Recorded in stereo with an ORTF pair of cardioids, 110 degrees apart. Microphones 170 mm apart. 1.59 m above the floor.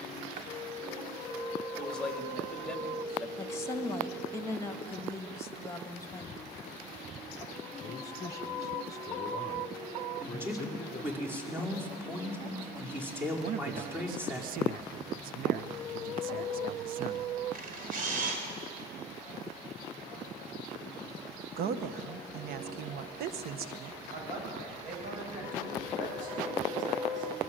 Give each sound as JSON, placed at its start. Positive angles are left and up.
{"t": 0.4, "sound": "a running tap", "azimuth_deg": -70, "distance_m": 3.5}
{"t": 1.8, "sound": "a man speaking", "azimuth_deg": 5, "distance_m": 3.0}
{"t": 3.4, "sound": "a woman speaking", "azimuth_deg": 15, "distance_m": 2.5}
{"t": 7.8, "sound": "a man speaking", "azimuth_deg": 20, "distance_m": 1.4}
{"t": 10.2, "sound": "a man speaking", "azimuth_deg": -15, "distance_m": 5.5}
{"t": 13.4, "sound": "a man speaking", "azimuth_deg": -60, "distance_m": 0.5}
{"t": 17.5, "sound": "a camera shutter", "azimuth_deg": -60, "distance_m": 4.5}
{"t": 21.6, "sound": "a woman speaking", "azimuth_deg": -65, "distance_m": 1.4}
{"t": 24.1, "sound": "a man speaking", "azimuth_deg": -55, "distance_m": 9.5}